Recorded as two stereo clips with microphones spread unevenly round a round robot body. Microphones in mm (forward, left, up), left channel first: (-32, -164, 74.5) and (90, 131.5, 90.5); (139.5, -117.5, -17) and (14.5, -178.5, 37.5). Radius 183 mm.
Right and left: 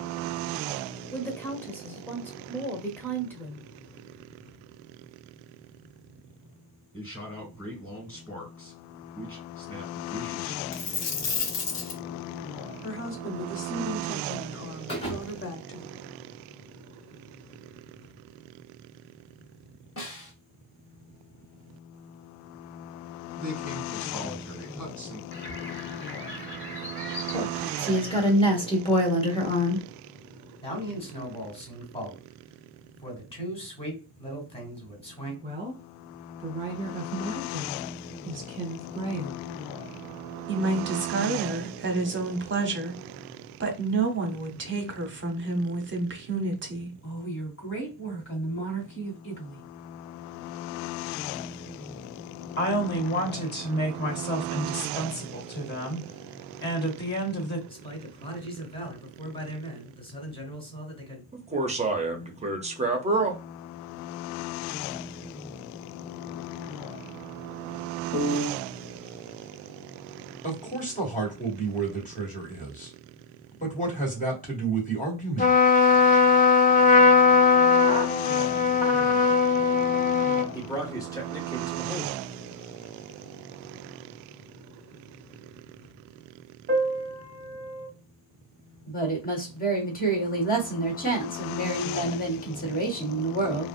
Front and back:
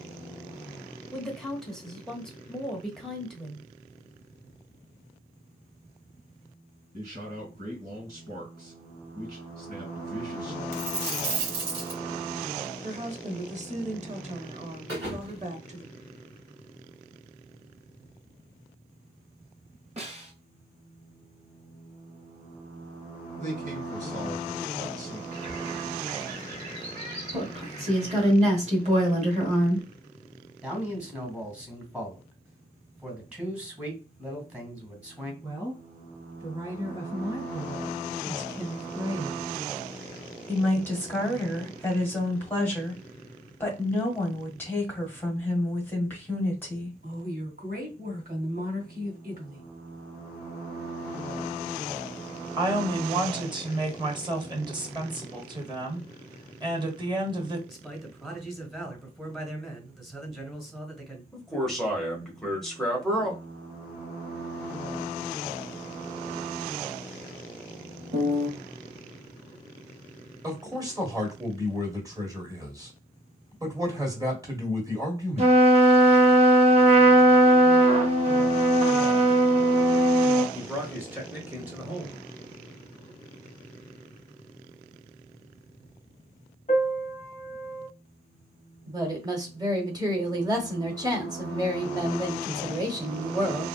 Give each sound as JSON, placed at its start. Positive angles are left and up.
{"t": 1.1, "sound": "a woman speaking", "azimuth_deg": -35, "distance_m": 1.3}
{"t": 6.9, "sound": "a man speaking", "azimuth_deg": 165, "distance_m": 1.9}
{"t": 10.7, "sound": "a dropped coin", "azimuth_deg": -145, "distance_m": 0.7}
{"t": 12.8, "sound": "a woman speaking", "azimuth_deg": -110, "distance_m": 1.1}
{"t": 14.9, "sound": "a thud", "azimuth_deg": 175, "distance_m": 1.1}
{"t": 20.0, "sound": "a snare drum", "azimuth_deg": -110, "distance_m": 1.9}
{"t": 23.4, "sound": "a man speaking", "azimuth_deg": 165, "distance_m": 1.9}
{"t": 25.3, "sound": "a bird", "azimuth_deg": -160, "distance_m": 1.2}
{"t": 27.3, "sound": "a woman speaking", "azimuth_deg": -155, "distance_m": 1.5}
{"t": 30.6, "sound": "a man speaking", "azimuth_deg": -50, "distance_m": 2.0}
{"t": 35.4, "sound": "a woman speaking", "azimuth_deg": 125, "distance_m": 1.1}
{"t": 40.5, "sound": "a woman speaking", "azimuth_deg": 40, "distance_m": 1.1}
{"t": 47.0, "sound": "a woman speaking", "azimuth_deg": -145, "distance_m": 1.9}
{"t": 52.6, "sound": "a woman speaking", "azimuth_deg": -80, "distance_m": 1.5}
{"t": 57.7, "sound": "a man speaking", "azimuth_deg": -45, "distance_m": 1.8}
{"t": 61.3, "sound": "a man speaking", "azimuth_deg": 20, "distance_m": 1.0}
{"t": 68.1, "sound": "a piano", "azimuth_deg": -135, "distance_m": 0.9}
{"t": 70.4, "sound": "a man speaking", "azimuth_deg": -70, "distance_m": 1.7}
{"t": 75.4, "sound": "a trumpet", "azimuth_deg": -120, "distance_m": 1.0}
{"t": 80.5, "sound": "a man speaking", "azimuth_deg": -50, "distance_m": 1.6}
{"t": 86.7, "sound": "a piano", "azimuth_deg": 5, "distance_m": 1.0}
{"t": 88.9, "sound": "a woman speaking", "azimuth_deg": -75, "distance_m": 1.5}